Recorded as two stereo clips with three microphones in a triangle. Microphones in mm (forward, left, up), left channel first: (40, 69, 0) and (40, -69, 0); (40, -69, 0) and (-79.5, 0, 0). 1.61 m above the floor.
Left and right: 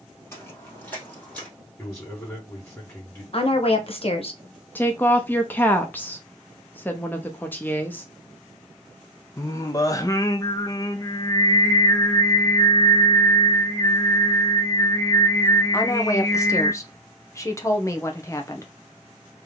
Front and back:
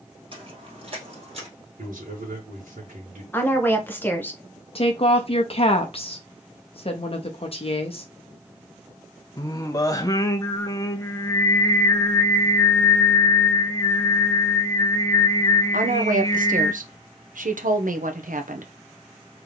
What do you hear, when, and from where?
0.3 s footsteps: 150° left, 2.0 m; by 1.5 s 165° left, 2.5 m
1.8 s a man speaking: 155° left, 1.9 m
3.3 s a woman speaking: 45° left, 1.2 m
4.8 s a woman speaking: 15° left, 0.7 m
9.4 s singing: 30° left, 0.6 m
15.7 s a woman speaking: 155° left, 0.8 m